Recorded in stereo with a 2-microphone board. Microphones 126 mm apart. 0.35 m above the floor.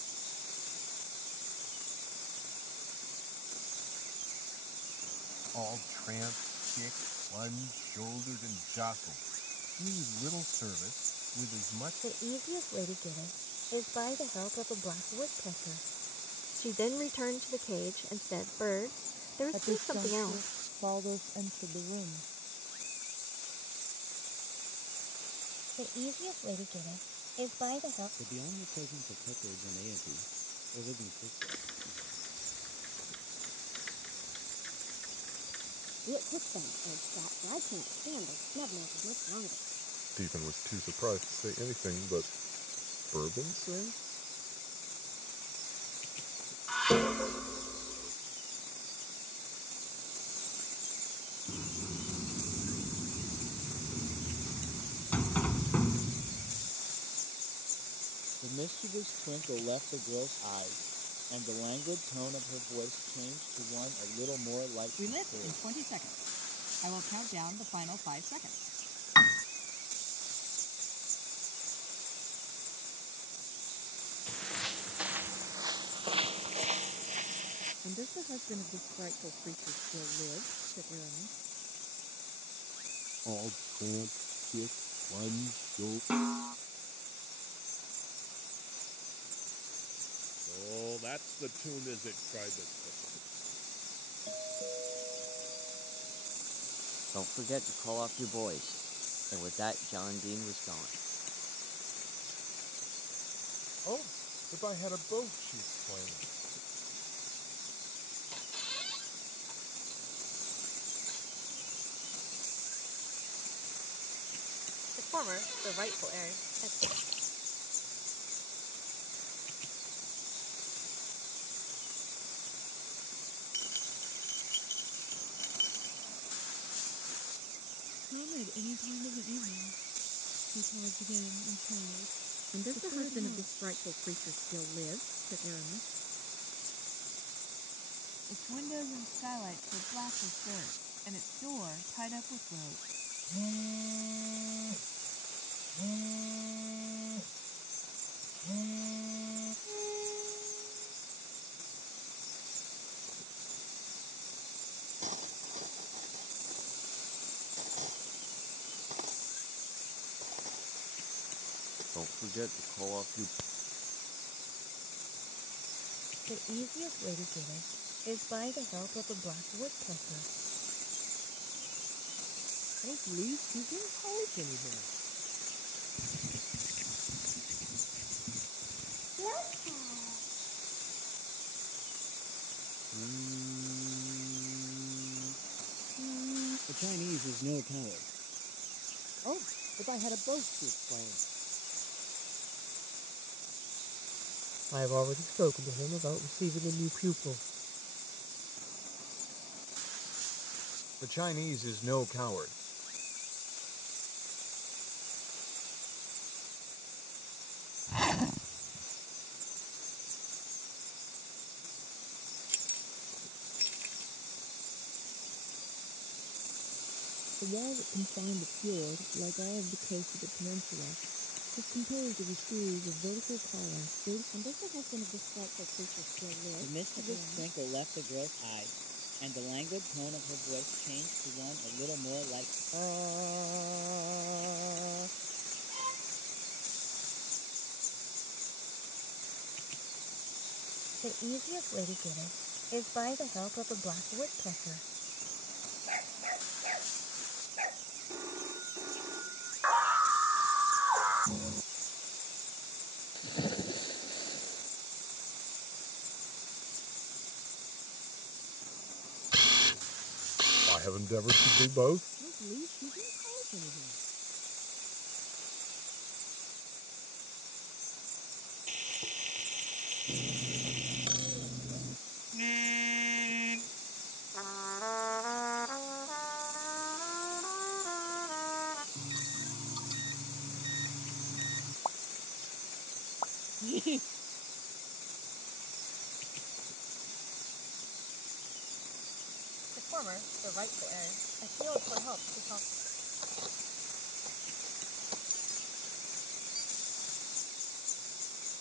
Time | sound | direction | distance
5.5 | a man speaking | 25° right (ahead or behind) | ?
12.0 | a woman speaking | 30° left (ahead or behind) | ?
16.6 | a woman speaking | 20° left (ahead or behind) | ?
19.5 | a woman speaking | 70° right (ahead or behind) | ?
25.8 | a woman speaking | 45° right (ahead or behind) | ?
28.2 | a man speaking | 75° right (ahead or behind) | ?
31.4 | a crack | 5° left (ahead or behind) | ?
36.1 | a woman speaking | 50° right (ahead or behind) | ?
40.2 | a man speaking | 25° right (ahead or behind) | ?
46.7 | dishes clattering | 5° left (ahead or behind) | ?
51.5 | a sliding door | 10° left (ahead or behind) | ?
58.4 | a man speaking | 55° right (ahead or behind) | ?
65.0 | a woman speaking | 60° right (ahead or behind) | ?
69.2 | a piano | 30° left (ahead or behind) | ?
74.3 | footsteps | 10° left (ahead or behind) | ?
77.8 | a woman speaking | 25° right (ahead or behind) | ?
83.2 | a man speaking | 35° right (ahead or behind) | ?
86.1 | a snare drum | 10° right (ahead or behind) | ?
90.5 | a man speaking | 10° left (ahead or behind) | ?
94.3 | a doorbell | 60° right (ahead or behind) | ?
97.1 | a man speaking | centre (ahead or behind) | ?
103.8 | a man speaking | 40° left (ahead or behind) | ?
108.3 | a squeak | 5° left (ahead or behind) | ?
115.0 | a woman speaking | 20° right (ahead or behind) | ?
116.8 | a splash | 65° right (ahead or behind) | ?
123.5 | keys jangling | 20° left (ahead or behind) | ?
128.1 | a woman speaking | 70° right (ahead or behind) | ?
132.5 | a woman speaking | 20° right (ahead or behind) | ?
138.3 | a woman speaking | 5° right (ahead or behind) | ?
143.2 | a phone buzzing | 5° left (ahead or behind) | ?
149.7 | a violin | 15° right (ahead or behind) | ?
155.0 | cutlery clinking | 70° right (ahead or behind) | ?
161.9 | a man speaking | 10° right (ahead or behind) | ?
163.4 | a crack | centre (ahead or behind) | ?
166.3 | a woman speaking | 5° right (ahead or behind) | ?
172.8 | a woman speaking | 5° left (ahead or behind) | ?
176.0 | writing | 75° right (ahead or behind) | ?
179.2 | a child speaking | centre (ahead or behind) | ?
182.9 | singing | 30° right (ahead or behind) | ?
186.7 | a man speaking | 75° right (ahead or behind) | ?
189.2 | a man speaking | 65° right (ahead or behind) | ?
194.7 | a woman speaking | 25° right (ahead or behind) | ?
201.0 | a man speaking | 30° left (ahead or behind) | ?
207.9 | a zipper | 5° left (ahead or behind) | ?
212.5 | keys jangling | 15° right (ahead or behind) | ?
217.4 | a woman speaking | 60° right (ahead or behind) | ?
224.3 | a woman speaking | 50° right (ahead or behind) | ?
226.6 | a man speaking | 55° right (ahead or behind) | ?
232.7 | singing | 80° right | ?
235.7 | a violin | 65° right (ahead or behind) | ?
241.0 | a woman speaking | 20° left (ahead or behind) | ?
245.9 | a dog barking | 70° right (ahead or behind) | ?
248.1 | a phone ringing | 20° right (ahead or behind) | ?
249.6 | a scream | 15° right (ahead or behind) | ?
253.2 | a splash | 40° left (ahead or behind) | ?
259.3 | a camera shutter | 35° right (ahead or behind) | ?
260.7 | a man speaking | 25° right (ahead or behind) | ?
262.2 | a woman speaking | 10° right (ahead or behind) | ?
268.7 | frying | 75° right (ahead or behind) | ?
270.1 | cutlery clinking | 40° right (ahead or behind) | ?
272.3 | a car horn | 55° right (ahead or behind) | ?
274.3 | a trumpet | 10° left (ahead or behind) | ?
278.9 | a microwave | 40° right (ahead or behind) | ?
281.9 | a pop | 55° left (ahead or behind) | ?
283.6 | a giggle | 80° right | ?
289.8 | a woman speaking | 30° right (ahead or behind) | ?
291.6 | keys jangling | 45° right (ahead or behind) | ?
295.2 | keys jangling | 40° right (ahead or behind) | ?